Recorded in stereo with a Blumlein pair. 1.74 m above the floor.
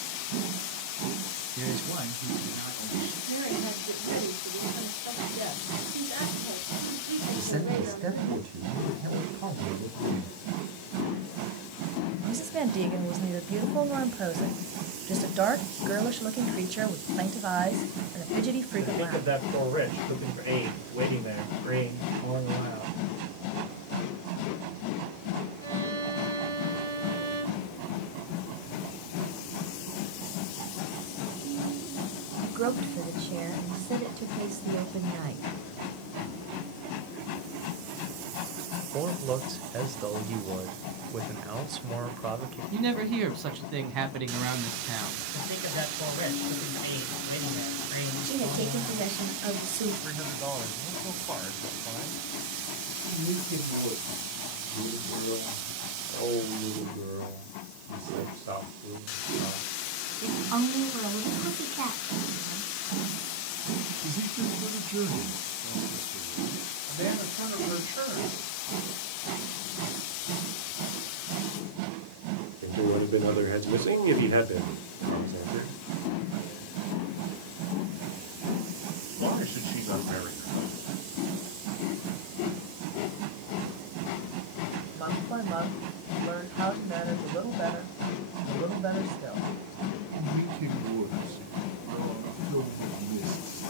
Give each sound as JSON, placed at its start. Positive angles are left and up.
{"t": 1.6, "sound": "a man speaking", "azimuth_deg": -30, "distance_m": 0.7}
{"t": 3.3, "sound": "a woman speaking", "azimuth_deg": -65, "distance_m": 2.5}
{"t": 7.3, "sound": "a man speaking", "azimuth_deg": -60, "distance_m": 1.1}
{"t": 12.3, "sound": "a woman speaking", "azimuth_deg": -30, "distance_m": 0.7}
{"t": 18.8, "sound": "a man speaking", "azimuth_deg": -70, "distance_m": 2.0}
{"t": 25.6, "sound": "a violin", "azimuth_deg": -70, "distance_m": 1.0}
{"t": 32.4, "sound": "a woman speaking", "azimuth_deg": -45, "distance_m": 0.7}
{"t": 38.9, "sound": "a man speaking", "azimuth_deg": -35, "distance_m": 0.5}
{"t": 42.7, "sound": "a man speaking", "azimuth_deg": -40, "distance_m": 0.8}
{"t": 45.3, "sound": "a man speaking", "azimuth_deg": -70, "distance_m": 2.5}
{"t": 48.2, "sound": "a woman speaking", "azimuth_deg": -55, "distance_m": 0.9}
{"t": 50.0, "sound": "a man speaking", "azimuth_deg": -20, "distance_m": 0.6}
{"t": 53.0, "sound": "a man speaking", "azimuth_deg": -70, "distance_m": 1.4}
{"t": 54.7, "sound": "a man speaking", "azimuth_deg": -70, "distance_m": 1.0}
{"t": 60.2, "sound": "a woman speaking", "azimuth_deg": -50, "distance_m": 1.0}
{"t": 64.0, "sound": "a man speaking", "azimuth_deg": -40, "distance_m": 0.9}
{"t": 66.9, "sound": "a woman speaking", "azimuth_deg": -70, "distance_m": 1.3}
{"t": 72.6, "sound": "a man speaking", "azimuth_deg": -70, "distance_m": 0.6}
{"t": 79.2, "sound": "a man speaking", "azimuth_deg": -65, "distance_m": 2.0}
{"t": 85.0, "sound": "a woman speaking", "azimuth_deg": -45, "distance_m": 0.7}
{"t": 90.1, "sound": "a man speaking", "azimuth_deg": -60, "distance_m": 1.3}